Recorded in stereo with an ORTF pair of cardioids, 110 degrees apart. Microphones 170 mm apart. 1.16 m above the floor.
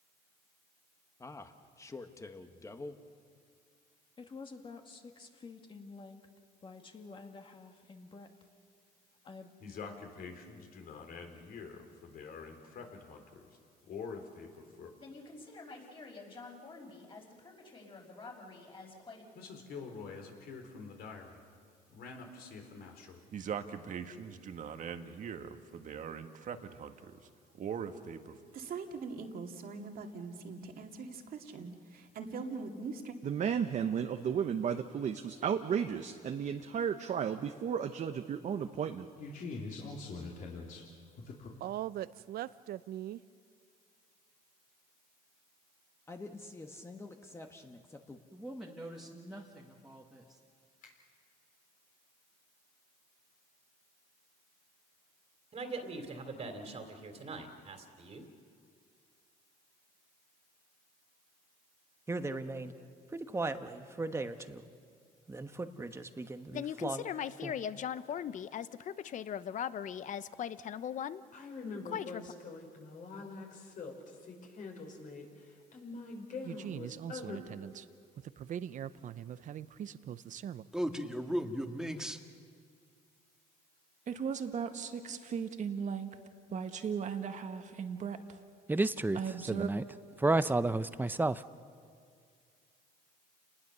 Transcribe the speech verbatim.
Ah, short-tailed devil. It was about six feet in length by two and a half in breadth. I... These occupations do not end here, for they are intrepid hunters, or if they prefer... Then you consider my theory of John Hornby as the perpetrator of the robbery as quite a... Missus Gilroy has appeared from the diary. Ran up to see if the master... These occupations do not end here, for they are intrepid hunters, or if they prefer... The sight of an eagle soaring above him seemed to answer his question, and filled him with new strength. The manhandling of the women by the police was outrageous, and the entire trial before a judge of your own appointment. Eugene is also in attendance. With the pro- All that's left of me... I didn't see a single exception except the, the woman noticed nothing of all this. Can I get leave to have a bed and shelter here tonight? Asked the youth. Here they remain, pretty quietly, for a day or two. Then footbridges begin to be Then you consider my theory of John Hornby as the perpetrator of the robbery as quite a tenable one? I remember quite once repl- going in a lilac silk to see candles made, and my gown Eugene is also other- in attendance, with a pervading air upon him of having presupposed the ceremony. Go to your room, you minx! It was about six feet in length by two and a half in breadth. It is truth, said the knight, for I saw the host myself.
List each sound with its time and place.
1.2 s a man speaking: 20° left, 1.7 m
4.2 s a woman speaking: 30° left, 2.5 m
9.6 s a man speaking: 60° left, 4 m
15.0 s a woman speaking: 30° left, 5.5 m
19.4 s a man speaking: 70° left, 4 m
23.3 s a man speaking: 50° right, 1.6 m
28.5 s a woman speaking: 60° right, 2.5 m
33.2 s a man speaking: 45° right, 0.9 m
39.2 s a man speaking: 50° left, 3.5 m
41.6 s a woman speaking: 65° right, 0.6 m
46.1 s a woman speaking: 15° left, 1.4 m
48.3 s a woman speaking: 5° right, 2 m
50.8 s a finger snap: 50° left, 4 m
55.5 s a man speaking: 40° right, 3 m
62.1 s a man speaking: 15° right, 1.2 m
66.5 s a woman speaking: 50° left, 0.8 m
71.3 s a woman speaking: 50° left, 5.5 m
76.4 s a man speaking: 50° right, 0.7 m
80.7 s a man speaking: 5° right, 1.8 m
84.1 s a woman speaking: 45° right, 1.7 m
88.7 s a man speaking: 10° right, 0.6 m